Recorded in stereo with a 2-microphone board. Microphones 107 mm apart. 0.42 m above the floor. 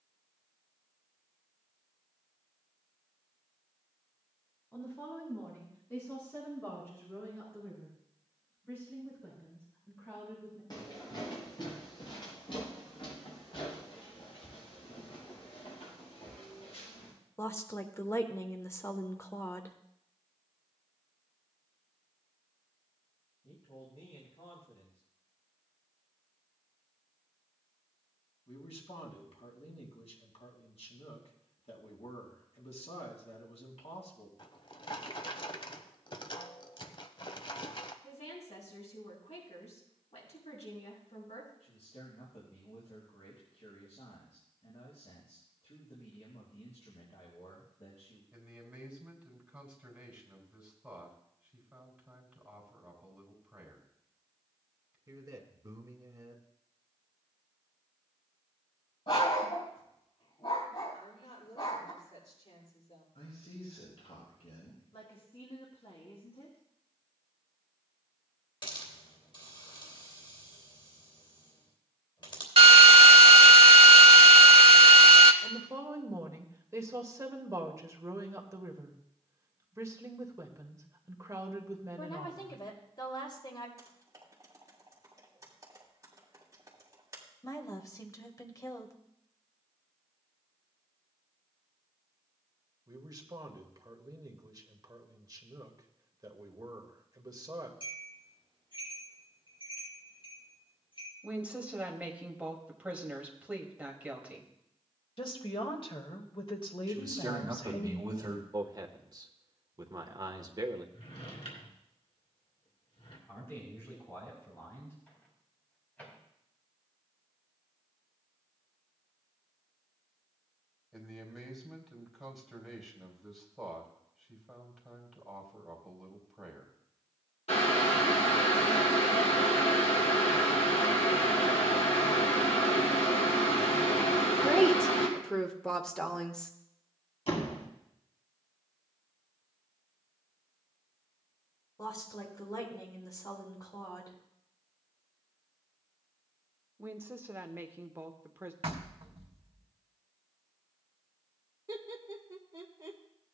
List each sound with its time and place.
4.7 s a woman speaking: 25° left (ahead or behind), 3 m; by 10.6 s 15° left (ahead or behind), 6 m
10.7 s footsteps: 40° left (ahead or behind), 4.5 m; by 17.1 s 65° left (ahead or behind), 7.5 m
17.4 s a woman speaking: 25° left (ahead or behind), 0.9 m
23.4 s a man speaking: 70° left (ahead or behind), 4 m
28.5 s a man speaking: 75° left (ahead or behind), 3 m
34.4 s a drawer: 50° left (ahead or behind), 0.8 m
38.0 s a woman speaking: 80° left, 5.5 m
41.6 s a man speaking: 75° left (ahead or behind), 3 m
48.3 s a man speaking: 10° right (ahead or behind), 4 m
55.1 s a man speaking: 35° right (ahead or behind), 1.6 m
59.1 s a dog barking: 60° left (ahead or behind), 3.5 m
60.9 s a woman speaking: 80° left, 6.5 m
63.1 s a man speaking: 75° left (ahead or behind), 4.5 m
64.9 s a woman speaking: 65° left (ahead or behind), 2.5 m
68.6 s a hiss: 45° left (ahead or behind), 2.5 m
72.6 s a drill: 65° right (ahead or behind), 0.8 m
75.4 s a woman speaking: 30° right (ahead or behind), 1.5 m
82.0 s a woman speaking: 45° left (ahead or behind), 2.0 m
83.8 s typing on a keyboard: 30° right (ahead or behind), 2.5 m
87.4 s a woman speaking: 35° left (ahead or behind), 1.4 m
92.9 s a man speaking: 35° right (ahead or behind), 1.5 m
97.8 s a bell: 50° left (ahead or behind), 5 m
101.2 s a woman speaking: 15° right (ahead or behind), 2.0 m
105.2 s a woman speaking: 55° left (ahead or behind), 1.6 m
106.9 s a man speaking: 35° right (ahead or behind), 2.5 m
108.5 s a man speaking: 35° right (ahead or behind), 1.0 m
110.9 s a drawer: 60° left (ahead or behind), 2.5 m
113.3 s a man speaking: 25° left (ahead or behind), 3 m
115.1 s a microwave: 15° left (ahead or behind), 3 m
120.9 s a man speaking: centre (ahead or behind), 3 m
127.5 s boiling: 85° left, 2.5 m
134.4 s a woman speaking: 5° left (ahead or behind), 1.1 m
137.3 s a door slam: 65° left (ahead or behind), 2.5 m
141.8 s a woman speaking: 35° left (ahead or behind), 3 m
146.8 s a woman speaking: 20° right (ahead or behind), 0.8 m
148.6 s knocking: 70° right (ahead or behind), 2 m
151.7 s laughter: 30° right (ahead or behind), 1.3 m